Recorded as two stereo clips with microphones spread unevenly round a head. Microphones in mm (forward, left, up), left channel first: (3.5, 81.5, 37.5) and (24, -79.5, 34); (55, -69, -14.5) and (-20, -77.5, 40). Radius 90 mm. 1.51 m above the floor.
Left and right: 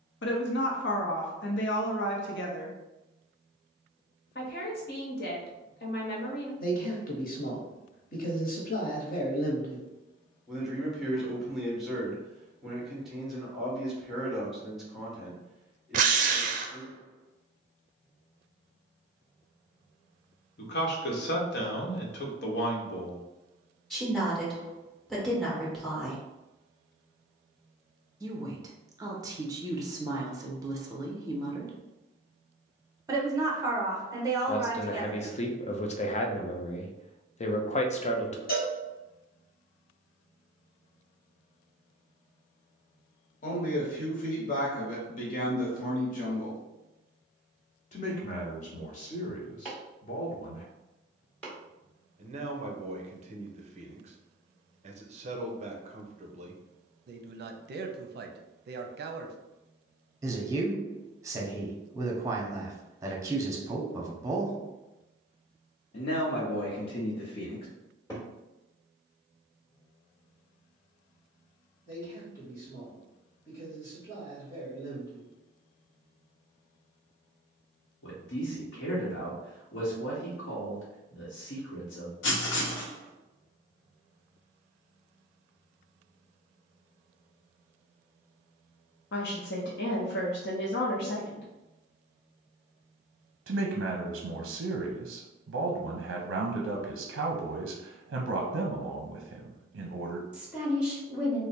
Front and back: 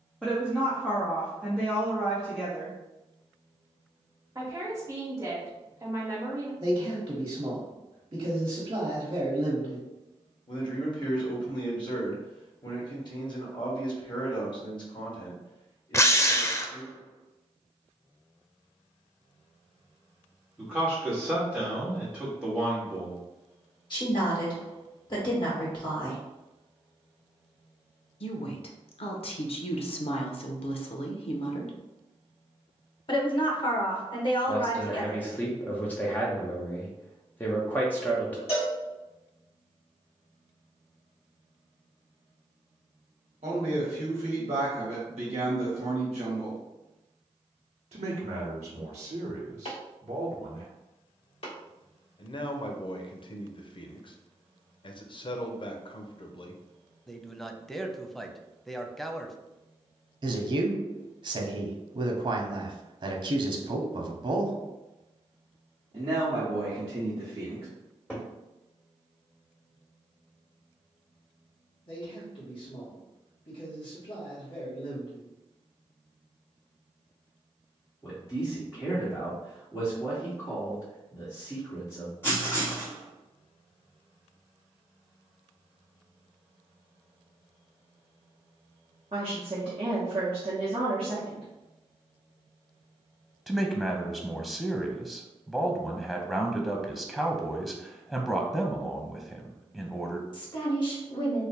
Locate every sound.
0.2 s a woman speaking: 85° left, 0.7 m
4.3 s a woman speaking: 135° left, 0.9 m
6.6 s a man speaking: 140° left, 1.0 m
10.5 s a man speaking: 5° left, 1.5 m
15.9 s a drill: 45° right, 0.6 m
20.6 s a man speaking: 85° left, 0.9 m
23.9 s a woman speaking: 10° left, 1.9 m
28.2 s a woman speaking: 15° right, 0.7 m
33.1 s a woman speaking: 10° right, 1.0 m
34.5 s a man speaking: 50° left, 0.7 m
38.5 s a cowbell: 70° left, 1.2 m
43.4 s a man speaking: 140° left, 0.9 m
47.9 s a man speaking: 140° left, 0.7 m
49.6 s chopping: 15° left, 1.8 m
52.2 s a man speaking: 35° right, 0.6 m
57.1 s a man speaking: 65° right, 0.6 m
60.2 s a man speaking: 155° right, 0.7 m
65.9 s a man speaking: 120° left, 0.8 m
68.1 s a cupboard door: 150° left, 1.2 m
71.9 s a man speaking: 5° right, 1.6 m
78.0 s a man speaking: 95° left, 1.0 m
82.2 s writing: 90° left, 0.9 m
89.1 s a woman speaking: 125° left, 0.6 m
93.5 s a man speaking: 95° right, 0.5 m
100.3 s a woman speaking: straight ahead, 1.6 m